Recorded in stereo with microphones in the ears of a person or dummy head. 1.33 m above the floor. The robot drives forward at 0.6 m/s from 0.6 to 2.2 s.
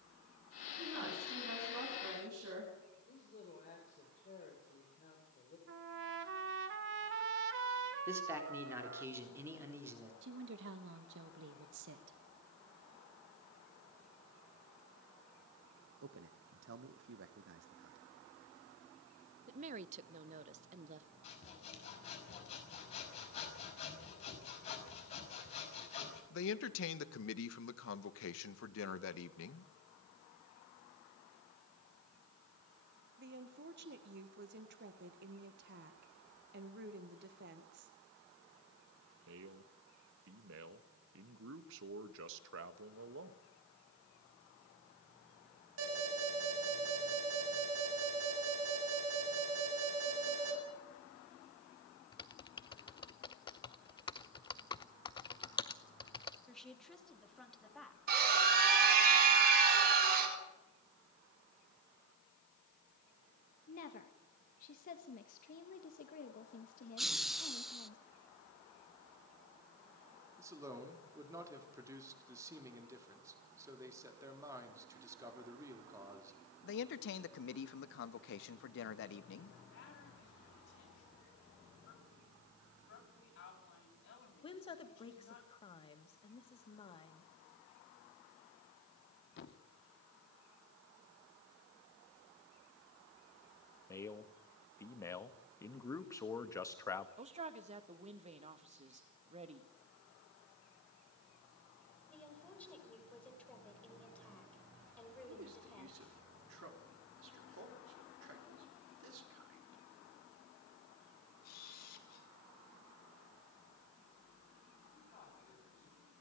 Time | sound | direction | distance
0.8 | a woman speaking | 85° right | 9.5 m
3.1 | a man speaking | 50° left (ahead or behind) | 4.5 m
5.7 | a trumpet | 60° right (ahead or behind) | 1.2 m
8.1 | a man speaking | 10° right (ahead or behind) | 4 m
10.2 | a woman speaking | 65° right (ahead or behind) | 1.2 m
16.0 | a man speaking | 70° right (ahead or behind) | 0.8 m
19.5 | a woman speaking | 40° right (ahead or behind) | 0.7 m
21.2 | sawing | 40° left (ahead or behind) | 6 m
26.3 | a man speaking | 75° left (ahead or behind) | 1.4 m
33.2 | a woman speaking | 60° right (ahead or behind) | 1.4 m
39.3 | a man speaking | 70° right (ahead or behind) | 1.5 m
45.8 | an alarm | 85° right | 8.5 m
52.1 | typing on a keyboard | 25° left (ahead or behind) | 0.6 m
56.5 | a woman speaking | 5° left (ahead or behind) | 3 m
58.1 | a scream | 50° right (ahead or behind) | 4 m
63.7 | a woman speaking | 55° left (ahead or behind) | 1.5 m
67.0 | laughter | centre (ahead or behind) | 0.9 m
70.4 | a man speaking | 15° right (ahead or behind) | 3.5 m
76.6 | a man speaking | 65° left (ahead or behind) | 1.3 m
79.6 | a woman speaking | 75° left (ahead or behind) | 9.5 m
84.4 | a woman speaking | 25° left (ahead or behind) | 1.9 m
89.4 | a thud | 65° left (ahead or behind) | 1.4 m
93.9 | a man speaking | 15° left (ahead or behind) | 1.4 m
97.2 | a man speaking | 40° right (ahead or behind) | 1.6 m
102.1 | a woman speaking | 10° left (ahead or behind) | 5.5 m
105.3 | a man speaking | 75° right (ahead or behind) | 3.5 m
111.4 | a camera shutter | 60° left (ahead or behind) | 3.5 m
114.9 | a man speaking | 40° left (ahead or behind) | 10 m